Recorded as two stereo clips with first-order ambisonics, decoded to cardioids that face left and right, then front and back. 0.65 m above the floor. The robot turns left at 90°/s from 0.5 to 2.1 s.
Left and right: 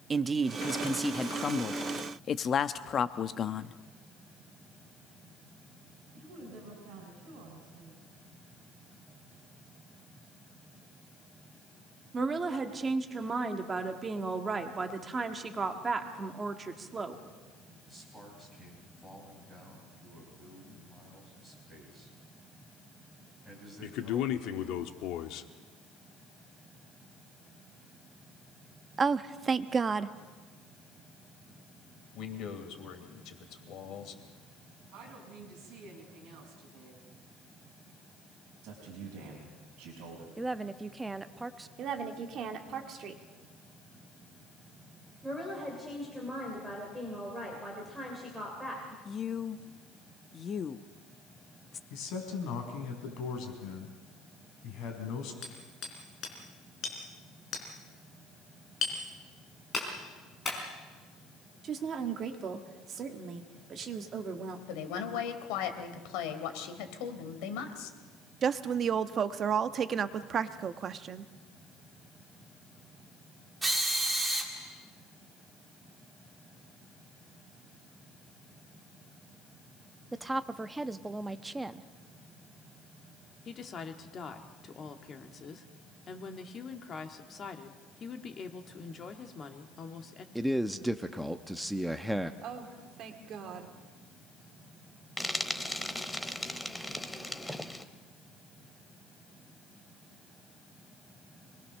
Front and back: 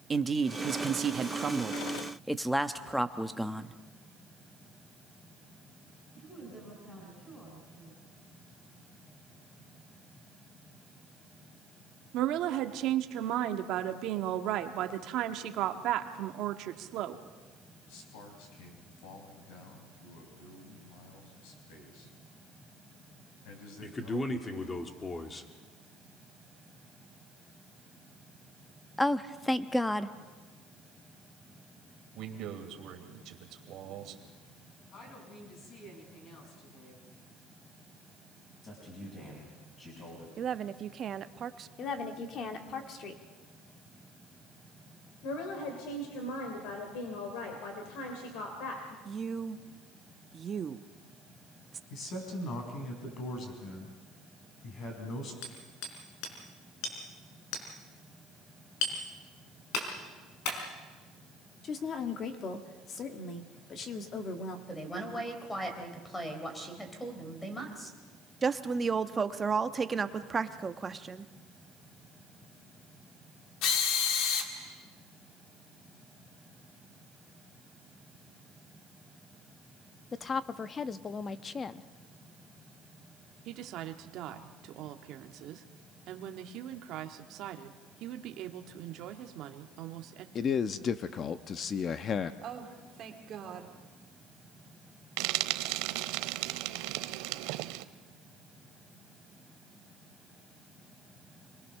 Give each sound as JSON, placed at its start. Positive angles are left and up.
{"t": 0.1, "sound": "a man speaking", "azimuth_deg": -130, "distance_m": 0.6}
{"t": 6.1, "sound": "a woman speaking", "azimuth_deg": -75, "distance_m": 4.5}
{"t": 12.1, "sound": "a woman speaking", "azimuth_deg": -155, "distance_m": 1.3}
{"t": 17.9, "sound": "a man speaking", "azimuth_deg": 0, "distance_m": 4.5}
{"t": 23.8, "sound": "a man speaking", "azimuth_deg": 70, "distance_m": 1.3}
{"t": 29.0, "sound": "a woman speaking", "azimuth_deg": -70, "distance_m": 0.5}
{"t": 32.1, "sound": "a man speaking", "azimuth_deg": 135, "distance_m": 2.5}
{"t": 34.9, "sound": "a woman speaking", "azimuth_deg": -50, "distance_m": 6.5}
{"t": 38.6, "sound": "a man speaking", "azimuth_deg": -60, "distance_m": 4.5}
{"t": 40.4, "sound": "a woman speaking", "azimuth_deg": -160, "distance_m": 0.6}
{"t": 41.8, "sound": "a woman speaking", "azimuth_deg": -45, "distance_m": 1.9}
{"t": 45.2, "sound": "a woman speaking", "azimuth_deg": 0, "distance_m": 3.0}
{"t": 49.0, "sound": "a woman speaking", "azimuth_deg": 135, "distance_m": 0.7}
{"t": 51.9, "sound": "a man speaking", "azimuth_deg": 55, "distance_m": 4.5}
{"t": 55.4, "sound": "hammering", "azimuth_deg": 30, "distance_m": 3.5}
{"t": 59.7, "sound": "a clap", "azimuth_deg": 15, "distance_m": 4.5}
{"t": 61.6, "sound": "a woman speaking", "azimuth_deg": -45, "distance_m": 1.6}
{"t": 64.7, "sound": "a woman speaking", "azimuth_deg": 80, "distance_m": 3.0}
{"t": 68.4, "sound": "a woman speaking", "azimuth_deg": -120, "distance_m": 0.7}
{"t": 73.6, "sound": "a drill", "azimuth_deg": -10, "distance_m": 1.9}
{"t": 80.1, "sound": "a woman speaking", "azimuth_deg": -25, "distance_m": 0.5}
{"t": 83.5, "sound": "a woman speaking", "azimuth_deg": 150, "distance_m": 1.3}
{"t": 90.3, "sound": "a man speaking", "azimuth_deg": -5, "distance_m": 0.6}
{"t": 92.4, "sound": "a woman speaking", "azimuth_deg": -130, "distance_m": 2.0}
{"t": 95.2, "sound": "frying", "azimuth_deg": 175, "distance_m": 0.8}